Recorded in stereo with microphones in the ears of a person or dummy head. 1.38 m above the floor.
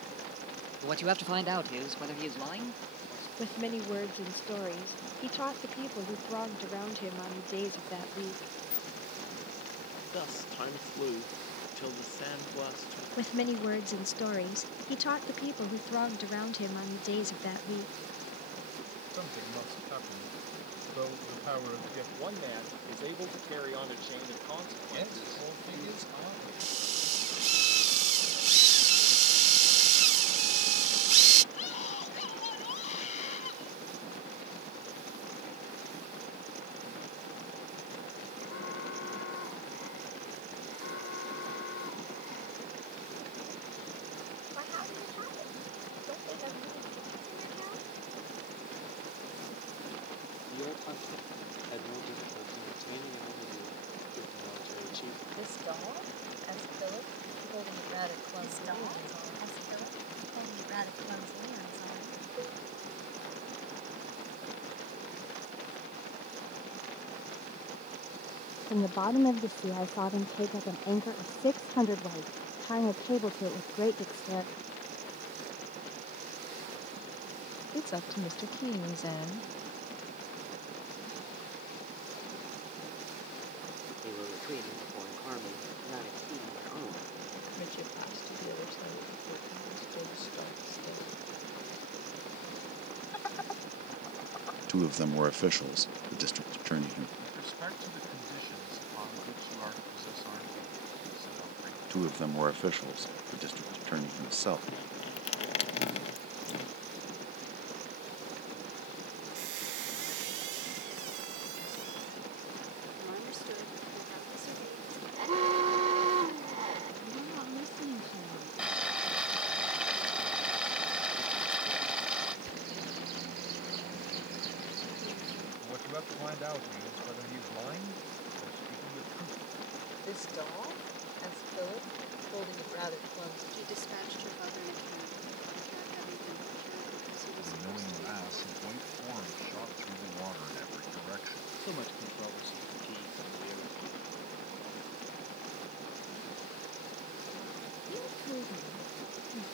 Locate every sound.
0.8 s a man speaking: 70° right (ahead or behind); by 3.3 s 20° left (ahead or behind)
3.4 s a woman speaking: 10° left (ahead or behind)
8.7 s a hiss: 65° left (ahead or behind)
10.1 s a woman speaking: 50° left (ahead or behind)
13.2 s a woman speaking: 70° left (ahead or behind)
19.1 s a man speaking: 60° right (ahead or behind)
22.2 s a man speaking: 25° right (ahead or behind)
24.9 s a man speaking: 65° right (ahead or behind)
26.6 s a drill: 40° right (ahead or behind)
31.5 s a scream: 40° left (ahead or behind)
38.4 s an alarm: 75° left (ahead or behind)
44.5 s a woman speaking: 30° right (ahead or behind)
50.5 s a man speaking: 30° left (ahead or behind)
55.4 s a woman speaking: 25° right (ahead or behind)
58.4 s a woman speaking: 80° right
62.4 s a cowbell: 20° right (ahead or behind)
68.7 s a woman speaking: 20° left (ahead or behind)
77.7 s a woman speaking: 20° left (ahead or behind)
84.0 s a man speaking: 10° right (ahead or behind)
87.6 s a woman speaking: 55° left (ahead or behind)
93.1 s laughter: 15° left (ahead or behind)
94.7 s a man speaking: 55° right (ahead or behind)
97.2 s a man speaking: 25° right (ahead or behind)
101.9 s a man speaking: 30° right (ahead or behind)
104.7 s dripping: 40° left (ahead or behind)
109.3 s a squeak: 75° right (ahead or behind)
113.0 s a woman speaking: 85° right
115.2 s an alarm: 35° right (ahead or behind)
117.0 s a woman speaking: 35° right (ahead or behind)
118.6 s boiling: 5° right (ahead or behind)
122.5 s a bird: 65° right (ahead or behind)
125.6 s a man speaking: 10° right (ahead or behind)
130.1 s a woman speaking: 20° left (ahead or behind)
133.5 s a woman speaking: 65° right (ahead or behind)
137.4 s a man speaking: 20° right (ahead or behind)
141.6 s a man speaking: 40° left (ahead or behind)
147.9 s a woman speaking: 25° left (ahead or behind)